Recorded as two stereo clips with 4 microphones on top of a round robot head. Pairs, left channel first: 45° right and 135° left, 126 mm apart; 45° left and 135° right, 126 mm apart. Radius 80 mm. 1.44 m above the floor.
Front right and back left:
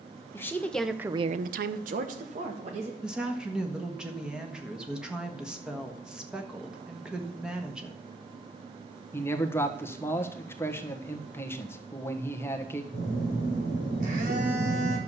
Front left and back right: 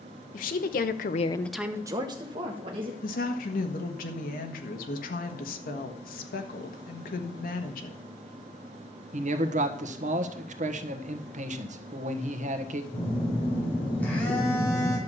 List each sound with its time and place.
0.3 s a woman speaking: 30° left, 1.4 m; by 2.9 s 175° left, 2.5 m
3.0 s a woman speaking: 55° left, 1.5 m
9.1 s a man speaking: 115° right, 1.3 m
12.9 s a phone buzzing: 120° left, 4.5 m